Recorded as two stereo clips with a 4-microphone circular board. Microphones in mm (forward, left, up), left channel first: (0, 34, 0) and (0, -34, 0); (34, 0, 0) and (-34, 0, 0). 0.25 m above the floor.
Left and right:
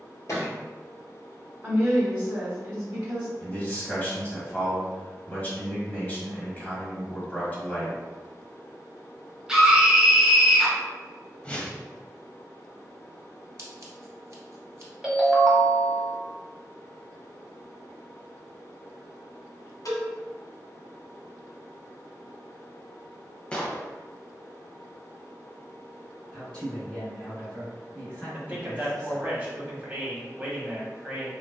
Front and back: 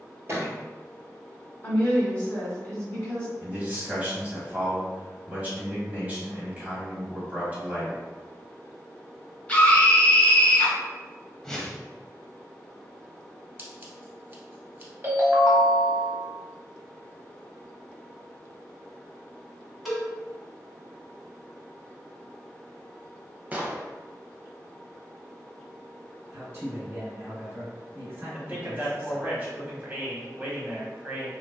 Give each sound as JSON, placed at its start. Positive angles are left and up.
{"t": 0.3, "sound": "a thud", "azimuth_deg": 130, "distance_m": 1.1}
{"t": 1.6, "sound": "a woman speaking", "azimuth_deg": -35, "distance_m": 1.2}
{"t": 3.4, "sound": "a man speaking", "azimuth_deg": 135, "distance_m": 1.4}
{"t": 9.5, "sound": "a scream", "azimuth_deg": -25, "distance_m": 0.9}
{"t": 11.4, "sound": "a whoosh", "azimuth_deg": 60, "distance_m": 0.6}
{"t": 13.6, "sound": "scissors", "azimuth_deg": -130, "distance_m": 1.1}
{"t": 15.0, "sound": "a ringtone", "azimuth_deg": -165, "distance_m": 1.2}
{"t": 19.9, "sound": "a cowbell", "azimuth_deg": 95, "distance_m": 1.4}
{"t": 23.5, "sound": "an explosion", "azimuth_deg": 145, "distance_m": 0.5}
{"t": 26.3, "sound": "a man speaking", "azimuth_deg": 160, "distance_m": 1.9}
{"t": 28.3, "sound": "a man speaking", "azimuth_deg": -140, "distance_m": 1.1}